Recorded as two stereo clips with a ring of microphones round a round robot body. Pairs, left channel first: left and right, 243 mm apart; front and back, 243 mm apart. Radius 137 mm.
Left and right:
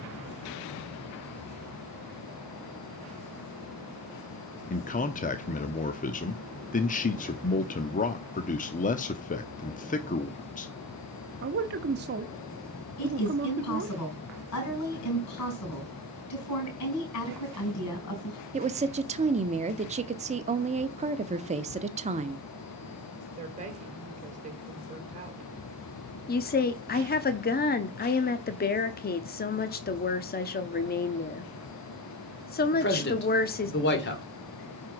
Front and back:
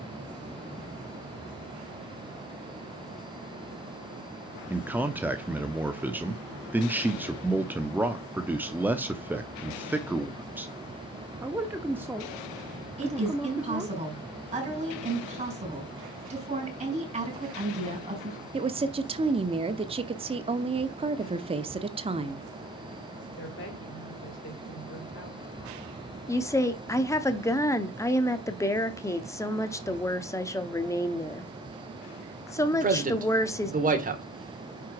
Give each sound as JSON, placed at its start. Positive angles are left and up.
{"t": 4.7, "sound": "a man speaking", "azimuth_deg": 105, "distance_m": 0.8}
{"t": 11.4, "sound": "a man speaking", "azimuth_deg": -100, "distance_m": 0.8}
{"t": 13.0, "sound": "a woman speaking", "azimuth_deg": 120, "distance_m": 5.0}
{"t": 18.5, "sound": "a woman speaking", "azimuth_deg": -130, "distance_m": 0.8}
{"t": 23.4, "sound": "a woman speaking", "azimuth_deg": -35, "distance_m": 2.5}
{"t": 26.3, "sound": "a woman speaking", "azimuth_deg": 70, "distance_m": 0.9}
{"t": 32.7, "sound": "a man speaking", "azimuth_deg": 130, "distance_m": 2.0}